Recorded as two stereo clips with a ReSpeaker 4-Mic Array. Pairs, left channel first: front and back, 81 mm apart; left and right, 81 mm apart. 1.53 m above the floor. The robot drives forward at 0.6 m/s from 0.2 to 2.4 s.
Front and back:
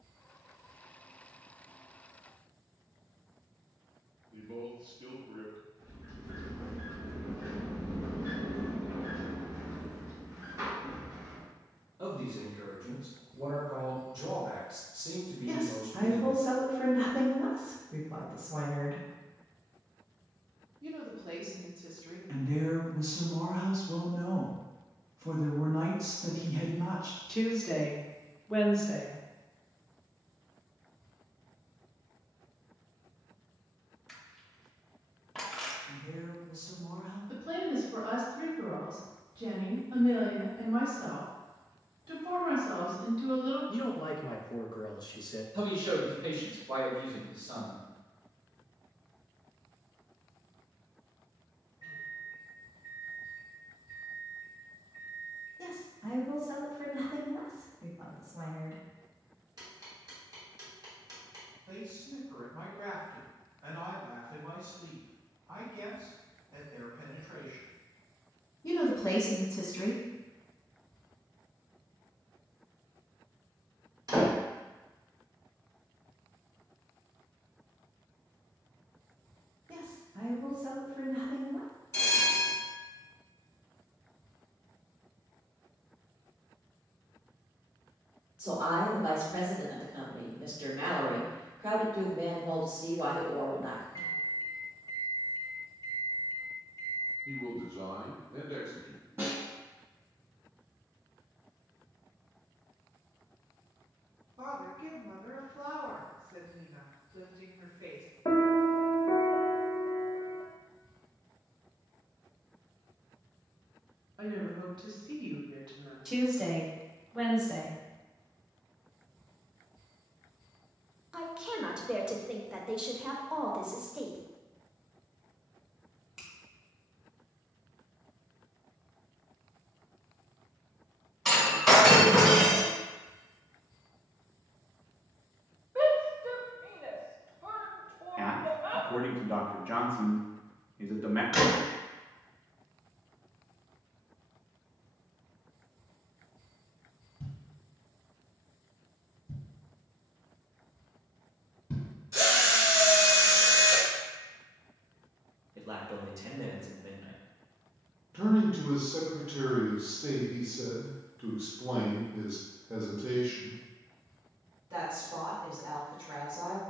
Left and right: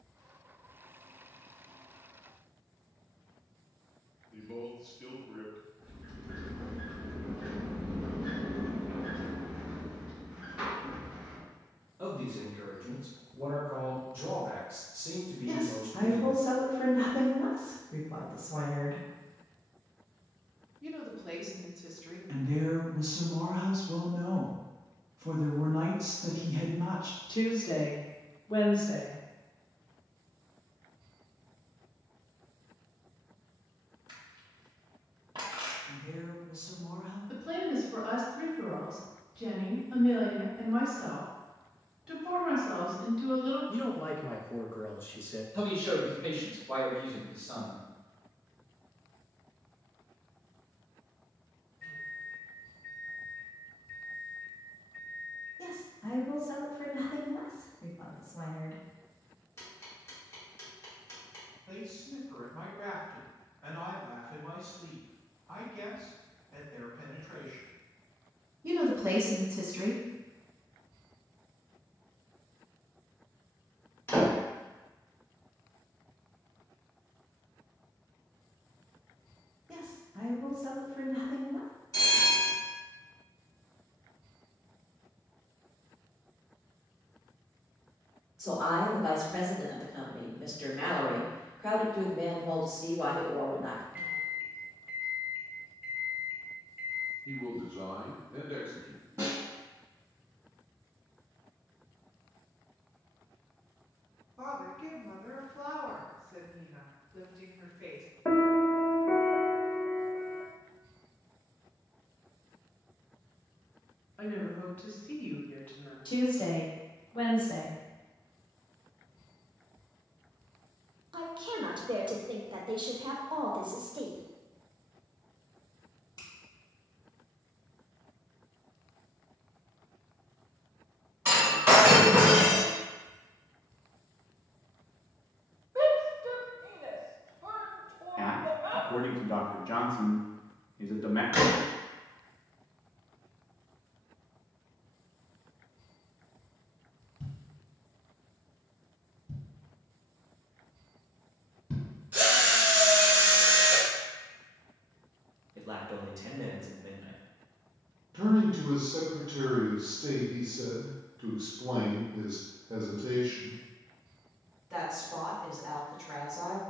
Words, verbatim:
We both still grip. Of these encouragements, what are called drawbacks seem to be the Yes, most I will meaningful. sell it for nothing less, replied the swineherd. You know the place and its history? And there was Sir Marhaus well known, for there were knights that he had matched. Tuesday, Wednesday. And there was Sir Marhaus. The plan is for us three girls, Jenny, Amelia, and myself, to form ourselves into a little... You don't like my poor girls, she said. Let me show you the patient's quiet music of the sun. Yes, I will sell it for nothing less, replied the swineherd. They snicker at my grafting, and I laugh in my sleeve, I guess, at their penetration. You know the place and its history? Yes, I will sell it for nothing less. So I, the vice president of the company, Mister Mallory, crowded through the manhole to see why the ore would not come. He will design and execute. Father, give Mother a flower, said Nina, lifting her face. I never hoped to see you here tonight. Tuesday, Wednesday. I cannot bear to think that they should have all this estate. That, according to Doctor Johnson, is a domestic. It lacked only ten minutes of midnight. Turning to his Secretary of State, he said, to explain his hesitation. That spot is Alcatraz Island.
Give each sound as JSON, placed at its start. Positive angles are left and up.
{"t": 4.3, "sound": "a man speaking", "azimuth_deg": 175, "distance_m": 1.0}
{"t": 5.8, "sound": "a sliding door", "azimuth_deg": -165, "distance_m": 1.0}
{"t": 12.0, "sound": "a man speaking", "azimuth_deg": -150, "distance_m": 1.0}
{"t": 15.5, "sound": "a woman speaking", "azimuth_deg": 125, "distance_m": 0.9}
{"t": 20.8, "sound": "a woman speaking", "azimuth_deg": -175, "distance_m": 0.9}
{"t": 22.3, "sound": "a woman speaking", "azimuth_deg": -135, "distance_m": 1.1}
{"t": 27.3, "sound": "a woman speaking", "azimuth_deg": 85, "distance_m": 0.6}
{"t": 34.1, "sound": "crushing", "azimuth_deg": -85, "distance_m": 0.6}
{"t": 35.8, "sound": "a woman speaking", "azimuth_deg": -170, "distance_m": 1.9}
{"t": 37.3, "sound": "a woman speaking", "azimuth_deg": -175, "distance_m": 1.3}
{"t": 43.7, "sound": "a man speaking", "azimuth_deg": 30, "distance_m": 0.6}
{"t": 45.5, "sound": "a man speaking", "azimuth_deg": 160, "distance_m": 1.9}
{"t": 51.8, "sound": "a microwave", "azimuth_deg": 165, "distance_m": 1.2}
{"t": 55.6, "sound": "a woman speaking", "azimuth_deg": 135, "distance_m": 1.2}
{"t": 59.6, "sound": "ticking", "azimuth_deg": 145, "distance_m": 1.0}
{"t": 61.7, "sound": "a man speaking", "azimuth_deg": 160, "distance_m": 1.9}
{"t": 68.6, "sound": "a woman speaking", "azimuth_deg": -45, "distance_m": 0.9}
{"t": 74.1, "sound": "a door slam", "azimuth_deg": 150, "distance_m": 1.1}
{"t": 79.7, "sound": "a woman speaking", "azimuth_deg": -170, "distance_m": 0.9}
{"t": 81.9, "sound": "a bell", "azimuth_deg": 55, "distance_m": 1.0}
{"t": 88.4, "sound": "a woman speaking", "azimuth_deg": 180, "distance_m": 1.9}
{"t": 94.0, "sound": "a microwave", "azimuth_deg": -25, "distance_m": 0.7}
{"t": 97.2, "sound": "a man speaking", "azimuth_deg": -160, "distance_m": 1.4}
{"t": 99.2, "sound": "a snare drum", "azimuth_deg": -135, "distance_m": 1.2}
{"t": 104.4, "sound": "a woman speaking", "azimuth_deg": 180, "distance_m": 1.7}
{"t": 108.2, "sound": "a piano", "azimuth_deg": 30, "distance_m": 0.5}
{"t": 114.2, "sound": "a woman speaking", "azimuth_deg": 155, "distance_m": 0.9}
{"t": 116.0, "sound": "a woman speaking", "azimuth_deg": 95, "distance_m": 0.9}
{"t": 121.1, "sound": "a woman speaking", "azimuth_deg": -100, "distance_m": 0.6}
{"t": 126.2, "sound": "a finger snap", "azimuth_deg": 100, "distance_m": 0.9}
{"t": 131.2, "sound": "breaking glass", "azimuth_deg": -85, "distance_m": 1.4}
{"t": 135.8, "sound": "a shout", "azimuth_deg": -125, "distance_m": 0.6}
{"t": 138.2, "sound": "a man speaking", "azimuth_deg": 115, "distance_m": 0.7}
{"t": 141.3, "sound": "a gunshot", "azimuth_deg": -95, "distance_m": 1.4}
{"t": 147.2, "sound": "a thud", "azimuth_deg": 40, "distance_m": 1.4}
{"t": 152.1, "sound": "a drill", "azimuth_deg": -155, "distance_m": 1.1}
{"t": 155.6, "sound": "a man speaking", "azimuth_deg": -135, "distance_m": 0.7}
{"t": 158.1, "sound": "a man speaking", "azimuth_deg": -125, "distance_m": 0.6}
{"t": 164.7, "sound": "a woman speaking", "azimuth_deg": -175, "distance_m": 1.6}